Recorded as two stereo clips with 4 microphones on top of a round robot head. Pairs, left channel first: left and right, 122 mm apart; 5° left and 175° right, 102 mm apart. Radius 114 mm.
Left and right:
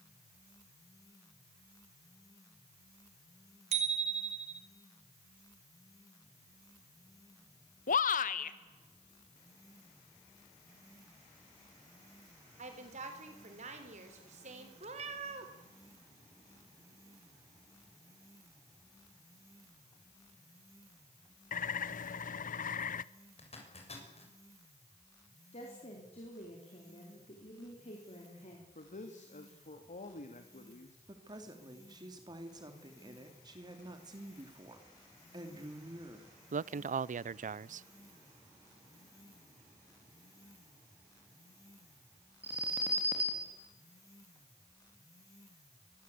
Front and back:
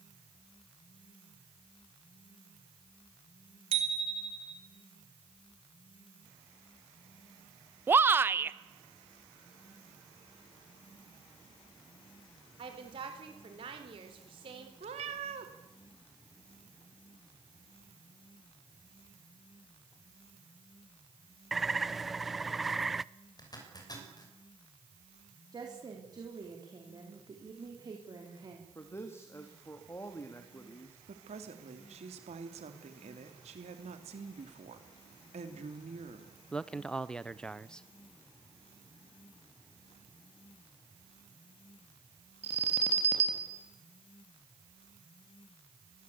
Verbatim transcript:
Why? I've been doctoring for nine years for same. Just then Julia came in with the evening paper in her hand. For this, as for all the inequities. But presently she spied something in it she had not seen before, and drew nearer. Look into all the other jars.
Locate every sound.
3.7 s a bicycle bell: 135° right, 2 m
7.9 s a shout: 115° left, 1.1 m
12.6 s a woman speaking: 130° right, 4 m
14.8 s a cat meowing: 135° right, 1.9 m
21.5 s a bird: 95° left, 0.6 m
23.4 s a zipper: 55° left, 6.5 m
25.5 s a woman speaking: 135° left, 4 m
28.8 s a man speaking: 70° left, 2.5 m
31.1 s a woman speaking: 150° right, 3 m
36.5 s a man speaking: 80° right, 0.6 m
42.4 s an alarm: 165° right, 4 m